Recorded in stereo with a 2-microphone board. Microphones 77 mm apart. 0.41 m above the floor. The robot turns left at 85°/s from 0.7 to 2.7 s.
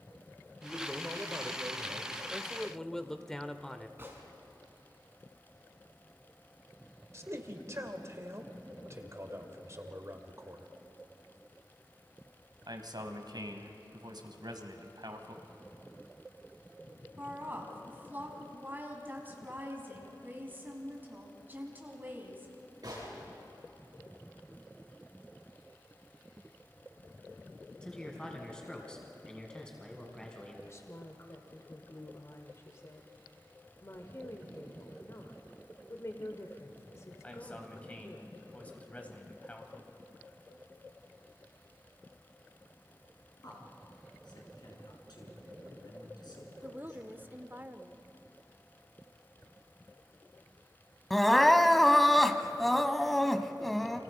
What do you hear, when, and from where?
0.6 s a man speaking: 5° left, 1.5 m; by 2.2 s 125° right, 1.5 m
2.3 s a man speaking: 155° right, 1.0 m; by 3.9 s 170° left, 1.0 m
4.0 s a gunshot: 30° right (ahead or behind), 3 m
7.1 s a man speaking: 40° right (ahead or behind), 1.7 m
12.7 s a man speaking: 65° right (ahead or behind), 2 m
17.2 s a woman speaking: 25° right (ahead or behind), 3.5 m
22.8 s a gunshot: 55° right (ahead or behind), 8 m
27.8 s a man speaking: 10° left (ahead or behind), 3.5 m
30.6 s a woman speaking: 40° left (ahead or behind), 1.3 m
37.2 s a man speaking: 20° left (ahead or behind), 2.5 m
43.4 s a man speaking: 65° left (ahead or behind), 4.5 m
46.6 s a woman speaking: 25° right (ahead or behind), 0.8 m
51.1 s crying: centre (ahead or behind), 0.8 m